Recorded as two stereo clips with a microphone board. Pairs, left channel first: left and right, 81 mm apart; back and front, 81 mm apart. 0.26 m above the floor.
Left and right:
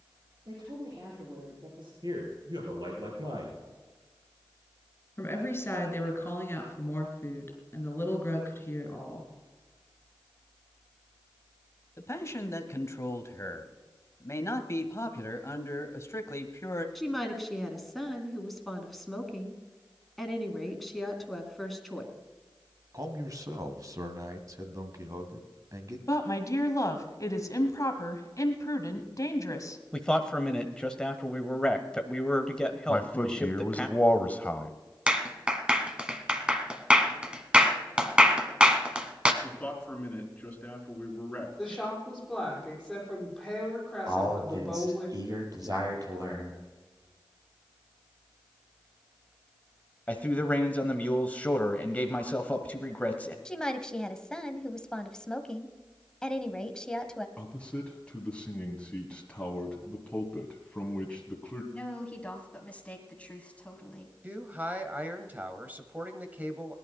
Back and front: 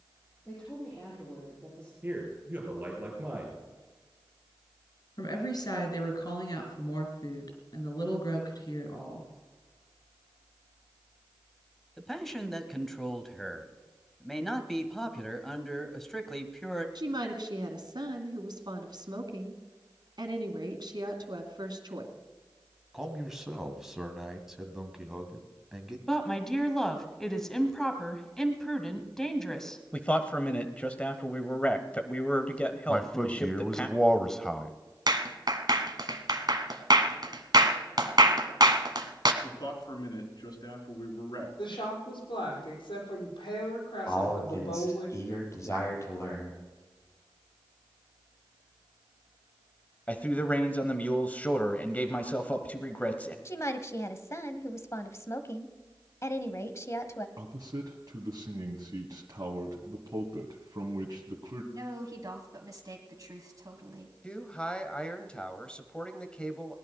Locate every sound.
0.5 s a woman speaking: 105° right, 9 m
2.0 s a man speaking: 65° right, 4.5 m
5.2 s a woman speaking: 150° left, 3.5 m
12.0 s a man speaking: 95° left, 1.3 m
16.9 s a woman speaking: straight ahead, 2.5 m
22.9 s a man speaking: 85° right, 1.9 m
26.1 s a woman speaking: 95° left, 1.6 m
29.9 s a man speaking: 145° left, 0.9 m
32.9 s a man speaking: 105° left, 0.9 m
35.1 s a clap: 15° right, 1.4 m
39.4 s a man speaking: 165° left, 4 m
41.6 s a woman speaking: 175° right, 7.5 m
44.1 s a man speaking: 130° right, 6.5 m
50.1 s a man speaking: 135° left, 1.0 m
53.5 s a woman speaking: 165° left, 1.2 m
57.4 s a man speaking: 20° left, 1.7 m
61.7 s a woman speaking: 25° left, 1.8 m
64.2 s a man speaking: 120° right, 1.3 m